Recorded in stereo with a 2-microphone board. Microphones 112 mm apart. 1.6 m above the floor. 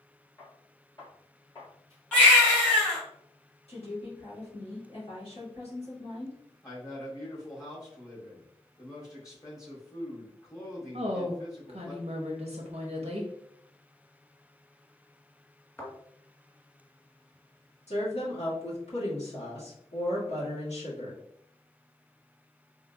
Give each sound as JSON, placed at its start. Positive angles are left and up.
{"t": 0.4, "sound": "footsteps", "side_deg": 30, "distance_m": 1.8}
{"t": 2.1, "sound": "a baby crying", "side_deg": 10, "distance_m": 1.7}
{"t": 3.7, "sound": "a woman speaking", "side_deg": 65, "distance_m": 1.7}
{"t": 6.6, "sound": "a man speaking", "side_deg": 30, "distance_m": 1.8}
{"t": 10.9, "sound": "a woman speaking", "side_deg": -70, "distance_m": 0.6}
{"t": 15.8, "sound": "a thud", "side_deg": 15, "distance_m": 1.8}
{"t": 17.9, "sound": "a woman speaking", "side_deg": 70, "distance_m": 1.5}